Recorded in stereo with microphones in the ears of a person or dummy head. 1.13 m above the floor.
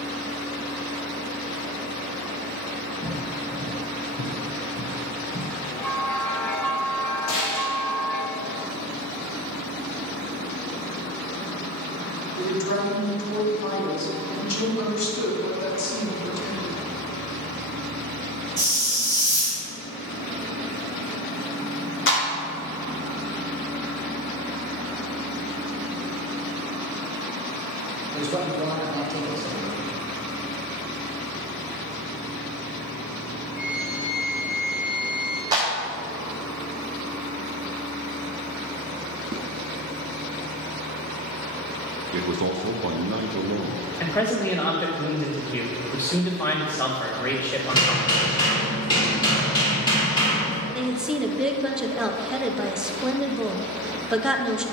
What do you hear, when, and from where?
3.0 s footsteps: 30° left (ahead or behind), 1.8 m; by 5.5 s 60° left (ahead or behind), 2.5 m
5.8 s a bell: 5° left (ahead or behind), 0.8 m
7.3 s a gunshot: 65° left (ahead or behind), 2 m
12.3 s a woman speaking: 75° left (ahead or behind), 3 m
18.6 s a hiss: 20° left (ahead or behind), 2.5 m
22.1 s a clap: 60° left (ahead or behind), 2 m
28.1 s a man speaking: 20° right (ahead or behind), 1.5 m
33.6 s a flute: 40° left (ahead or behind), 1.6 m
35.5 s a clap: 20° right (ahead or behind), 2.5 m
39.3 s footsteps: 35° right (ahead or behind), 1.6 m
42.1 s a man speaking: 65° right (ahead or behind), 0.5 m
44.0 s a man speaking: 15° left (ahead or behind), 1.3 m
47.7 s hammering: 25° left (ahead or behind), 2.5 m
50.7 s a woman speaking: 10° right (ahead or behind), 0.6 m